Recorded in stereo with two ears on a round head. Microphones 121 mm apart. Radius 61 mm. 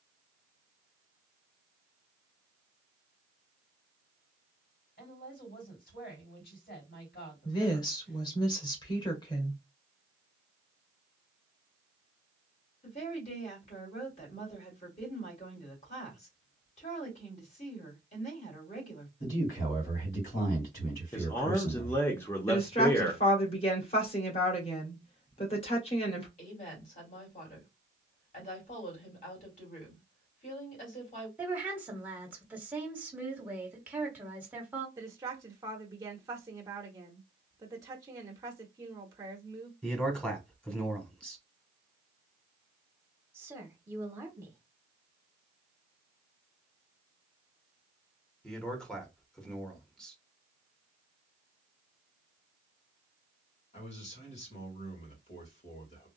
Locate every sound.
5.0 s a woman speaking: 65° left (ahead or behind), 2.5 m
7.5 s a woman speaking: 30° left (ahead or behind), 1.4 m
12.8 s a woman speaking: 50° left (ahead or behind), 2 m
19.2 s a man speaking: 60° left (ahead or behind), 2.5 m
21.1 s a man speaking: 15° left (ahead or behind), 0.8 m
22.5 s a woman speaking: 40° left (ahead or behind), 1.5 m
26.4 s a woman speaking: 55° left (ahead or behind), 2.5 m
31.4 s a woman speaking: 10° right (ahead or behind), 1.4 m
35.0 s a woman speaking: 20° right (ahead or behind), 0.9 m
39.8 s a man speaking: 5° left (ahead or behind), 1.2 m
43.3 s a woman speaking: 15° right (ahead or behind), 0.9 m
48.4 s a man speaking: 5° left (ahead or behind), 1.2 m
53.7 s a man speaking: 50° left (ahead or behind), 1.7 m